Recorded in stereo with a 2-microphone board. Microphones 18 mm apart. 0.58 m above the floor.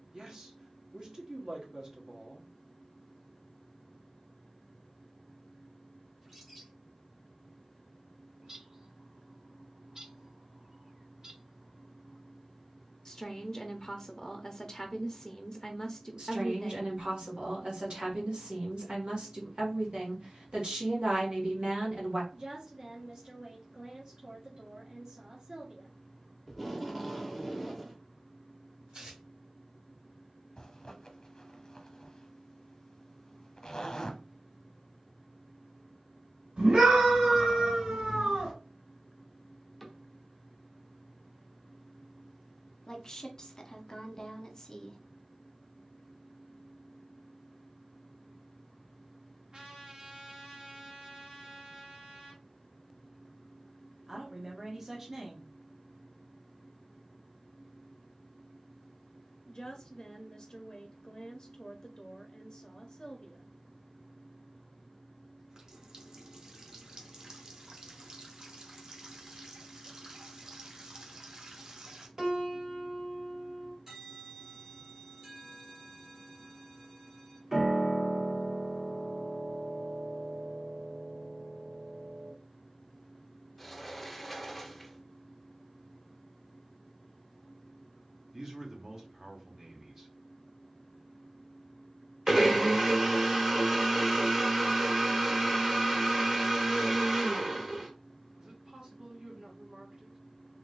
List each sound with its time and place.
0.1 s a man speaking: 35° right (ahead or behind), 1.2 m
6.2 s a bird: 10° right (ahead or behind), 1.7 m
8.4 s a bird: 35° right (ahead or behind), 0.8 m
13.1 s a woman speaking: 20° left (ahead or behind), 0.6 m
16.2 s a woman speaking: 60° right (ahead or behind), 1.8 m
22.3 s a woman speaking: 40° right (ahead or behind), 1.2 m
26.5 s tape being pulled: centre (ahead or behind), 0.9 m
28.9 s tearing paper: 45° right (ahead or behind), 2.5 m
30.6 s a zipper: 40° left (ahead or behind), 0.9 m
36.6 s a scream: 60° right (ahead or behind), 2.5 m
39.8 s a cupboard door: 5° left (ahead or behind), 0.9 m
42.9 s a woman speaking: 35° left (ahead or behind), 0.8 m
49.5 s a trumpet: 45° right (ahead or behind), 1.3 m
54.1 s a man speaking: 15° right (ahead or behind), 0.9 m
59.5 s a woman speaking: 30° left (ahead or behind), 0.7 m
65.5 s a running tap: 35° right (ahead or behind), 0.8 m
72.2 s a piano: 25° right (ahead or behind), 1.1 m
73.9 s a bell: 20° right (ahead or behind), 2.0 m
77.5 s a piano: 15° right (ahead or behind), 1.0 m
83.6 s a sliding door: centre (ahead or behind), 0.5 m
88.3 s a man speaking: 25° right (ahead or behind), 1.4 m
92.3 s a blender: 25° right (ahead or behind), 1.1 m
98.4 s a woman speaking: 40° right (ahead or behind), 1.4 m